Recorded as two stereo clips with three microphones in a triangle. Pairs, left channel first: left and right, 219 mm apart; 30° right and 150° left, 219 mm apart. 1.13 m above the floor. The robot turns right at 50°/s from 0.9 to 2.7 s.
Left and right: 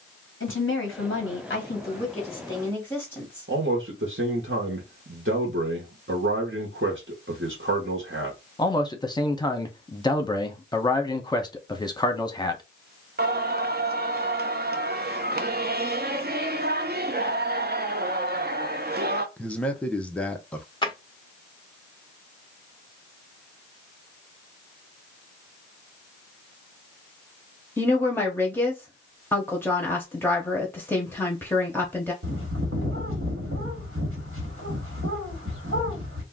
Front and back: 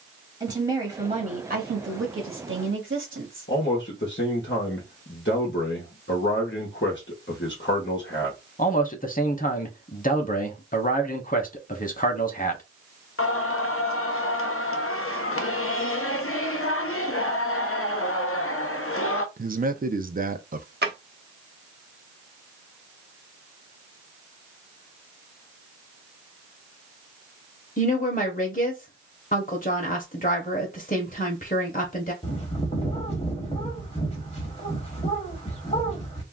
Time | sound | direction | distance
0.4 | a woman speaking | 80° left | 1.2 m
3.5 | a man speaking | 60° right | 0.9 m
8.6 | a man speaking | 20° left | 0.8 m
13.2 | singing | 45° right | 0.5 m
19.4 | a man speaking | 170° left | 0.6 m
20.8 | a drawer | 150° left | 0.9 m
27.8 | a woman speaking | 10° left | 0.8 m
32.2 | a bird | 90° right | 1.3 m